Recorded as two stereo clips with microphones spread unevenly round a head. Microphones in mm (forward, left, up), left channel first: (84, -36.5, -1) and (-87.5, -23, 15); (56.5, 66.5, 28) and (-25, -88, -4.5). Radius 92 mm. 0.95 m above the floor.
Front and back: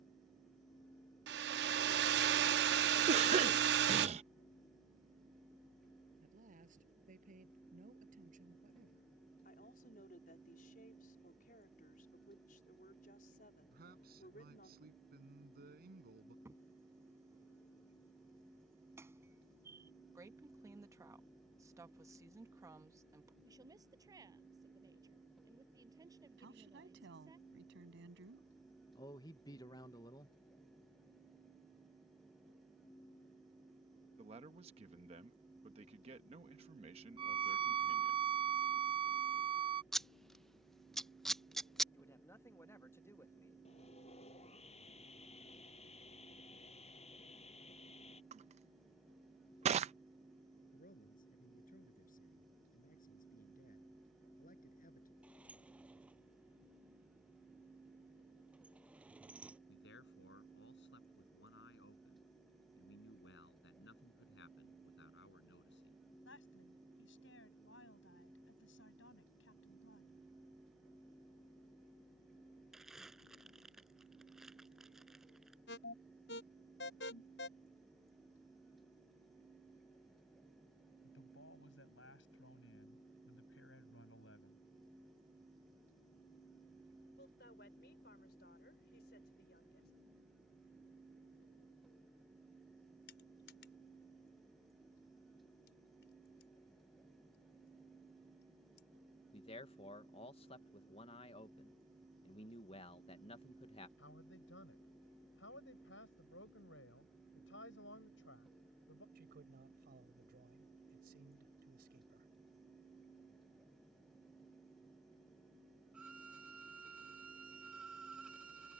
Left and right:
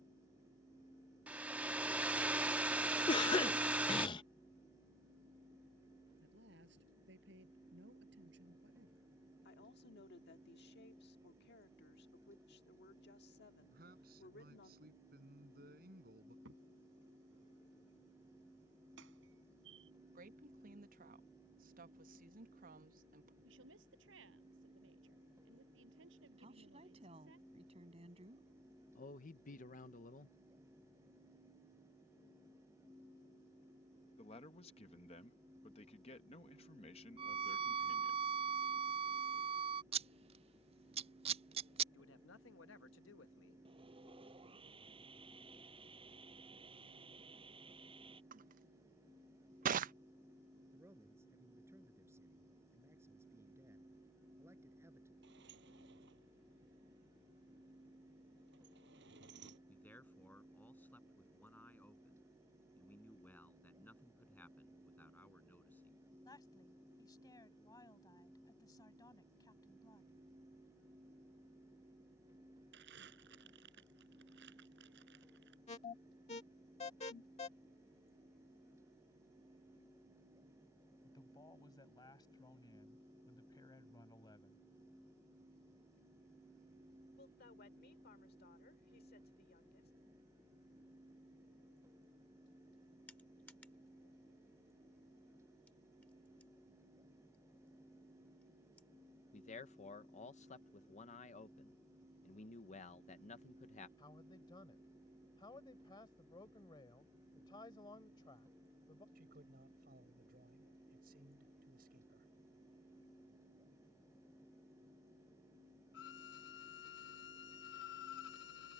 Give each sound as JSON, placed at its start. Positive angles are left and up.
{"t": 1.3, "sound": "a hair dryer", "azimuth_deg": 155}
{"t": 3.1, "sound": "a cough", "azimuth_deg": 125}
{"t": 6.2, "sound": "a woman speaking", "azimuth_deg": -145}
{"t": 9.4, "sound": "a woman speaking", "azimuth_deg": 40}
{"t": 13.7, "sound": "a man speaking", "azimuth_deg": -155}
{"t": 16.4, "sound": "a crack", "azimuth_deg": -110}
{"t": 20.1, "sound": "a woman speaking", "azimuth_deg": -115}
{"t": 23.4, "sound": "a woman speaking", "azimuth_deg": -115}
{"t": 26.4, "sound": "a woman speaking", "azimuth_deg": -175}
{"t": 28.9, "sound": "a man speaking", "azimuth_deg": 45}
{"t": 34.2, "sound": "a man speaking", "azimuth_deg": 120}
{"t": 37.2, "sound": "a violin", "azimuth_deg": -135}
{"t": 39.9, "sound": "scissors", "azimuth_deg": -90}
{"t": 41.9, "sound": "a man speaking", "azimuth_deg": 70}
{"t": 43.6, "sound": "sawing", "azimuth_deg": -55}
{"t": 48.3, "sound": "crushing", "azimuth_deg": -135}
{"t": 50.7, "sound": "a man speaking", "azimuth_deg": -40}
{"t": 55.2, "sound": "a sliding door", "azimuth_deg": -105}
{"t": 59.7, "sound": "a man speaking", "azimuth_deg": -15}
{"t": 66.2, "sound": "a woman speaking", "azimuth_deg": -5}
{"t": 72.7, "sound": "crumpling", "azimuth_deg": -100}
{"t": 75.7, "sound": "an alarm", "azimuth_deg": 10}
{"t": 81.0, "sound": "a man speaking", "azimuth_deg": -5}
{"t": 87.2, "sound": "a woman speaking", "azimuth_deg": 30}
{"t": 93.1, "sound": "crushing", "azimuth_deg": -20}
{"t": 99.3, "sound": "a man speaking", "azimuth_deg": 25}
{"t": 104.0, "sound": "a man speaking", "azimuth_deg": 0}
{"t": 109.2, "sound": "a man speaking", "azimuth_deg": -160}
{"t": 115.9, "sound": "a violin", "azimuth_deg": 90}